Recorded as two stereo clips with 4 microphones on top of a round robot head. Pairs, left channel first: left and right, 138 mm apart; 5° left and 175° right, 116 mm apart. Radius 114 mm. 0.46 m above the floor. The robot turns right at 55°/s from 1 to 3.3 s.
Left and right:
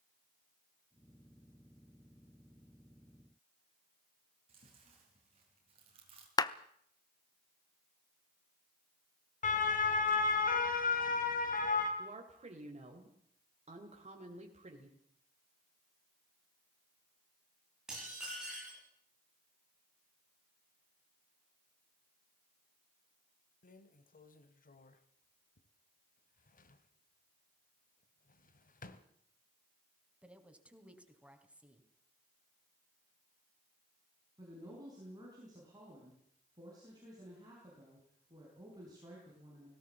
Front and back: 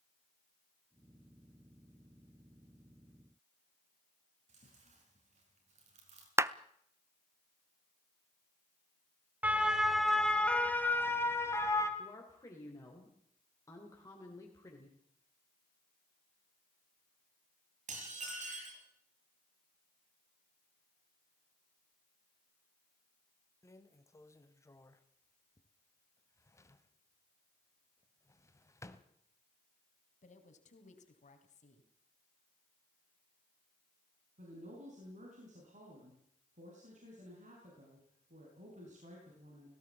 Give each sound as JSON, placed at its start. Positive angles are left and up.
{"t": 4.5, "sound": "chewing", "azimuth_deg": -140, "distance_m": 5.5}
{"t": 6.4, "sound": "a clap", "azimuth_deg": 135, "distance_m": 0.9}
{"t": 9.4, "sound": "a siren", "azimuth_deg": 110, "distance_m": 2.0}
{"t": 12.0, "sound": "a woman speaking", "azimuth_deg": -55, "distance_m": 3.0}
{"t": 17.9, "sound": "dishes clattering", "azimuth_deg": -175, "distance_m": 8.0}
{"t": 23.6, "sound": "a drawer", "azimuth_deg": 75, "distance_m": 1.8}
{"t": 30.2, "sound": "a woman speaking", "azimuth_deg": -10, "distance_m": 3.5}
{"t": 34.4, "sound": "a woman speaking", "azimuth_deg": -155, "distance_m": 6.0}